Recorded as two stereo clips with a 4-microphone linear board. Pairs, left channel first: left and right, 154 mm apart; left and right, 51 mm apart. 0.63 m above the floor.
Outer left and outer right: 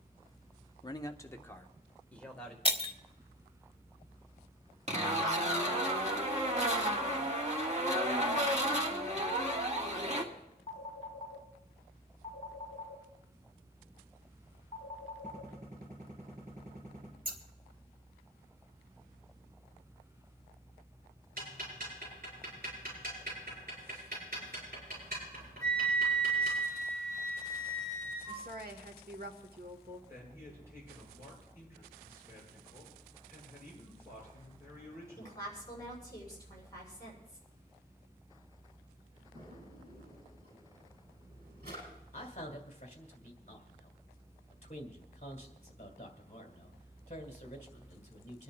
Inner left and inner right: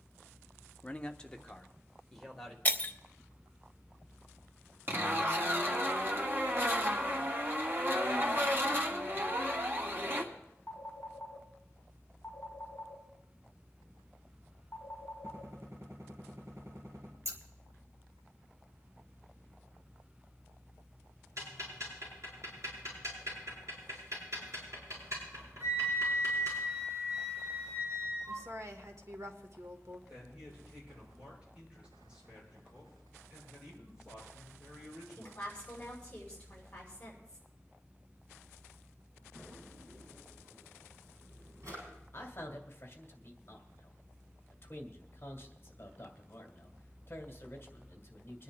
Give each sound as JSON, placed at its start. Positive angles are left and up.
{"t": 0.8, "sound": "a man speaking", "side_deg": 25, "distance_m": 0.7}
{"t": 2.6, "sound": "breaking glass", "side_deg": 35, "distance_m": 0.8}
{"t": 4.9, "sound": "a zipper", "side_deg": -45, "distance_m": 1.7}
{"t": 10.7, "sound": "a phone ringing", "side_deg": 45, "distance_m": 3.0}
{"t": 15.2, "sound": "a gunshot", "side_deg": -55, "distance_m": 4.5}
{"t": 17.2, "sound": "scissors", "side_deg": -60, "distance_m": 1.6}
{"t": 21.4, "sound": "ticking", "side_deg": -60, "distance_m": 8.0}
{"t": 25.6, "sound": "a flute", "side_deg": -40, "distance_m": 5.0}
{"t": 28.3, "sound": "a woman speaking", "side_deg": -65, "distance_m": 1.5}
{"t": 30.1, "sound": "a man speaking", "side_deg": -15, "distance_m": 8.5}
{"t": 35.2, "sound": "a woman speaking", "side_deg": 20, "distance_m": 5.5}
{"t": 39.4, "sound": "a drawer", "side_deg": -70, "distance_m": 6.0}
{"t": 42.1, "sound": "a man speaking", "side_deg": 45, "distance_m": 2.5}